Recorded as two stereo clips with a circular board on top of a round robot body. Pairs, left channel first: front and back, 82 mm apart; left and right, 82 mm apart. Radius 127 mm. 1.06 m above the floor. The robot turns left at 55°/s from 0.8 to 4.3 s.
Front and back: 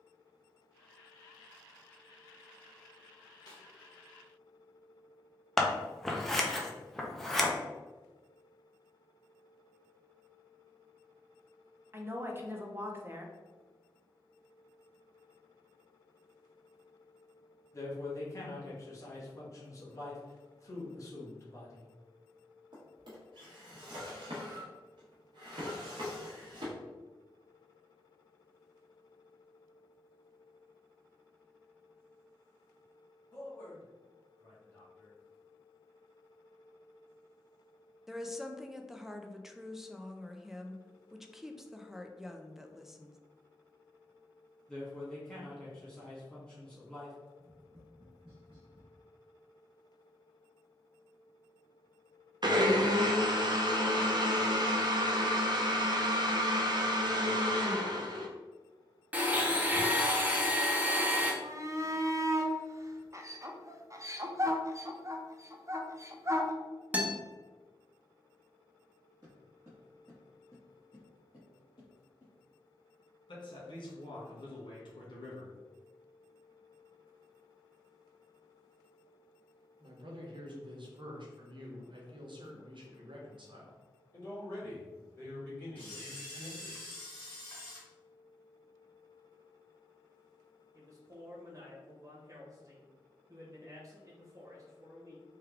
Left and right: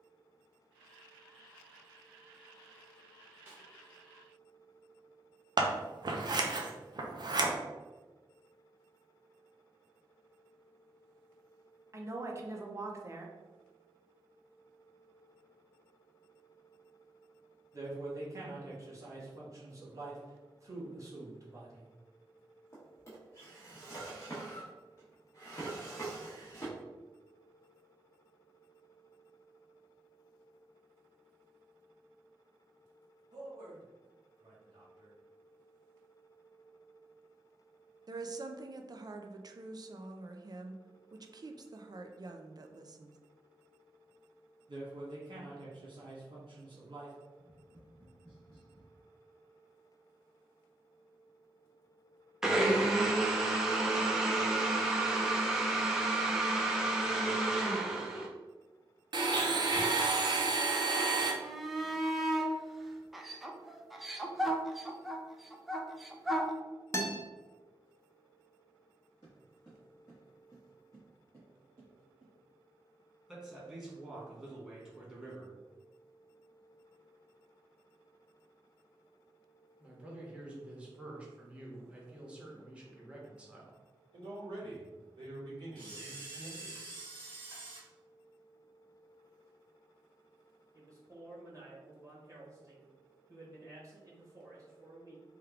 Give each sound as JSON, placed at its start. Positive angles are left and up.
{"t": 3.5, "sound": "a snare drum", "azimuth_deg": -30, "distance_m": 1.4}
{"t": 5.6, "sound": "scissors", "azimuth_deg": -85, "distance_m": 0.7}
{"t": 11.9, "sound": "a woman speaking", "azimuth_deg": -130, "distance_m": 0.7}
{"t": 17.7, "sound": "a man speaking", "azimuth_deg": -45, "distance_m": 1.3}
{"t": 22.7, "sound": "a drawer", "azimuth_deg": 150, "distance_m": 0.8}
{"t": 33.3, "sound": "a man speaking", "azimuth_deg": -70, "distance_m": 1.1}
{"t": 38.1, "sound": "a woman speaking", "azimuth_deg": -95, "distance_m": 0.5}
{"t": 44.7, "sound": "a man speaking", "azimuth_deg": -75, "distance_m": 1.9}
{"t": 47.4, "sound": "tapping", "azimuth_deg": 175, "distance_m": 0.8}
{"t": 52.4, "sound": "a blender", "azimuth_deg": -175, "distance_m": 0.7}
{"t": 59.1, "sound": "a blender", "azimuth_deg": -110, "distance_m": 0.7}
{"t": 61.4, "sound": "a shout", "azimuth_deg": 180, "distance_m": 0.6}
{"t": 66.9, "sound": "a guitar", "azimuth_deg": 120, "distance_m": 0.8}
{"t": 69.2, "sound": "footsteps", "azimuth_deg": 145, "distance_m": 1.1}
{"t": 73.3, "sound": "a man speaking", "azimuth_deg": -10, "distance_m": 1.6}
{"t": 79.8, "sound": "a man speaking", "azimuth_deg": -165, "distance_m": 1.0}
{"t": 84.1, "sound": "a man speaking", "azimuth_deg": -60, "distance_m": 1.8}
{"t": 85.8, "sound": "a camera shutter", "azimuth_deg": -70, "distance_m": 2.0}
{"t": 90.7, "sound": "a man speaking", "azimuth_deg": -140, "distance_m": 1.1}